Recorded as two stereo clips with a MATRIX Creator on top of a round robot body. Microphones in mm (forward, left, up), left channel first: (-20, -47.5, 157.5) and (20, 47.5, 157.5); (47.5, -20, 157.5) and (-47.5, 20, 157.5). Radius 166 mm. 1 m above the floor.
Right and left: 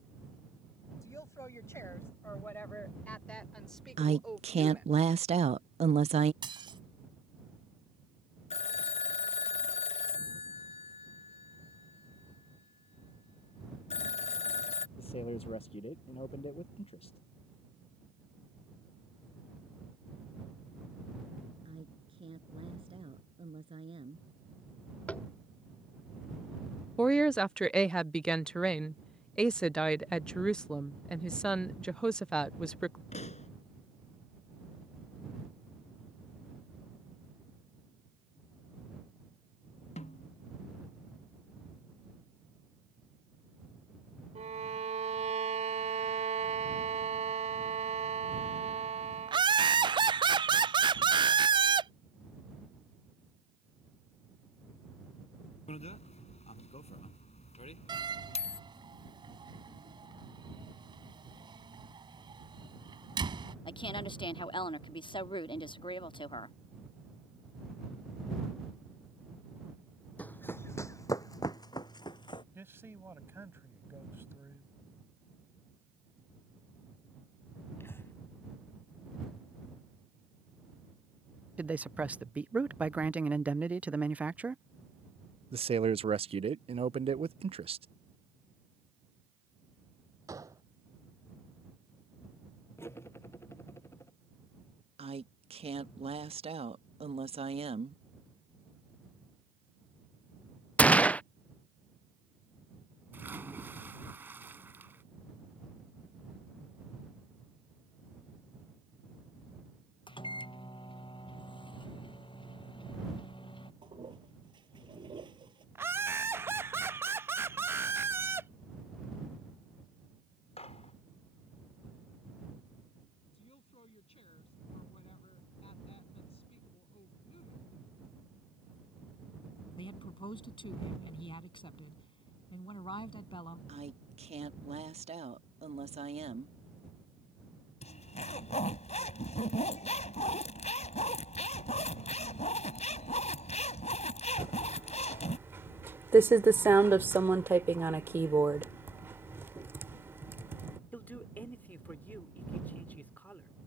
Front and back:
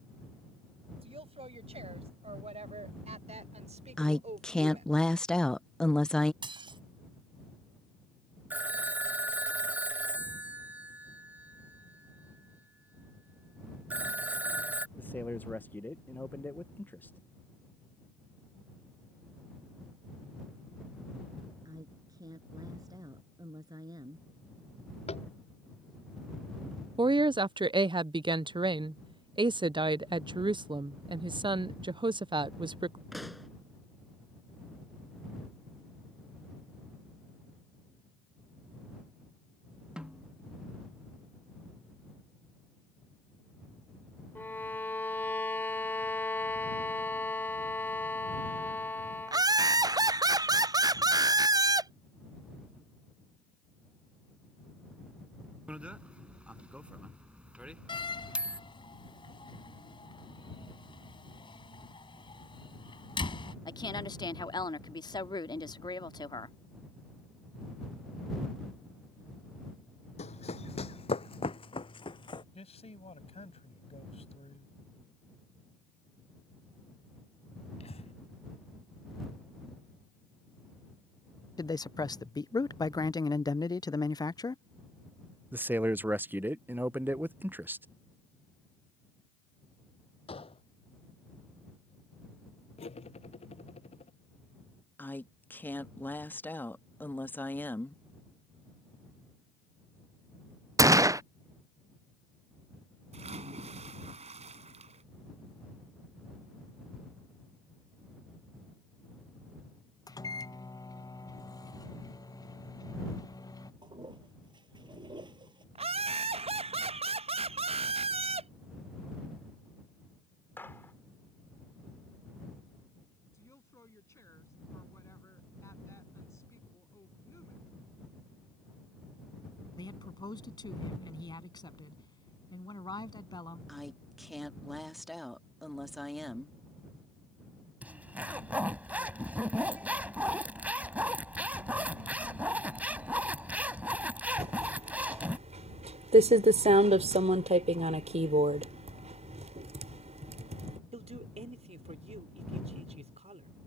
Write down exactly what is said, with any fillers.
You'll throw your chairs or whatever at that unspeakable I can't event. Last out unless I... The sailors rescued it and opened it with interest. I can't last out unless I am. Four years after Ahab began to reign, Asa died at Jerusalem, and his son Jehoshaphat was proclaimed. Want to do it? Um, go for it, man. Ready? I can't understand how Eleanor could be so rude and disagreeable to her. Just see what a country goes through. Did they suppress the beetroot by granting an indemnity to the manufacturer? The sailors rescued it and opened it with interest. I can't last out unless I am. Your chairs or whatever at that unspeakable oath movement. They had proposed it to him and he had accepted, and when arrived at Bellum, I can't last out unless I am. This is the sound of someone typing on a keyboard. He'll do anything for you if you change his color.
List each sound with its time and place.
1.0 s a woman speaking: 175° right; by 4.9 s 140° left
4.0 s a woman speaking: 60° left
6.4 s dishes clattering: 115° left
8.5 s a phone ringing: 125° right
15.0 s a man speaking: 95° right
21.6 s a woman speaking: 105° left
25.1 s tapping: 35° right
27.0 s a woman speaking: 165° left
33.1 s a pop: 115° right
40.0 s a snare drum: 120° right
44.4 s a violin: 50° left
49.3 s laughter: 105° left
55.7 s a bicycle bell: 125° right
57.9 s a door slam: 20° left
63.6 s a woman speaking: 70° right
70.2 s running footsteps: 35° right; by 72.4 s 65° right
72.5 s a man speaking: straight ahead
77.8 s breathing: 45° right
81.6 s a man speaking: straight ahead
85.5 s a man speaking: 85° left
90.3 s a gunshot: 5° left
92.8 s cutlery clinking: 45° right
95.0 s a woman speaking: 50° left
100.8 s a gunshot: straight behind
103.1 s a splash: 140° left
110.1 s a microwave: 75° right
113.8 s a toilet flushing: 110° left
115.8 s laughter: 135° left
120.6 s a gunshot: 95° right
123.3 s a woman speaking: 85° right
129.8 s a man speaking: 75° right
133.7 s a woman speaking: 70° left
137.8 s a zipper: 125° right
144.4 s typing on a keyboard: 140° left
150.9 s a man speaking: 175° left